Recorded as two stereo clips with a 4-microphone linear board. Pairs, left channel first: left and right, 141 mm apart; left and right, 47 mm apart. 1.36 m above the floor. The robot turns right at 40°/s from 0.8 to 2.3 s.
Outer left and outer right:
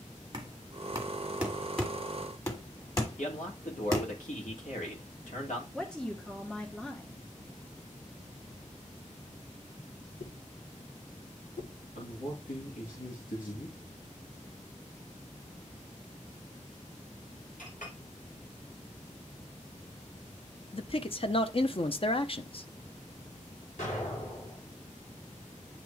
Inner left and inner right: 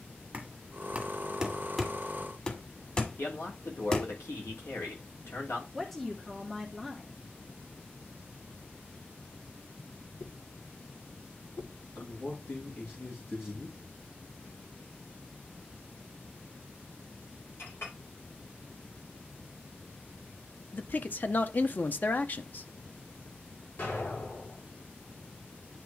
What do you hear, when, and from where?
0.3 s knocking: 30° right (ahead or behind), 1.5 m; by 4.1 s 25° left (ahead or behind), 1.5 m
3.2 s a man speaking: 85° left, 2.5 m
5.7 s a woman speaking: 5° left (ahead or behind), 1.4 m
10.2 s a whoosh: 75° left (ahead or behind), 1.3 m
11.9 s a man speaking: 85° left, 2.5 m
17.6 s a clink: 80° left, 2.5 m
20.7 s a man speaking: 45° left (ahead or behind), 0.8 m
23.8 s an explosion: 70° left (ahead or behind), 5.5 m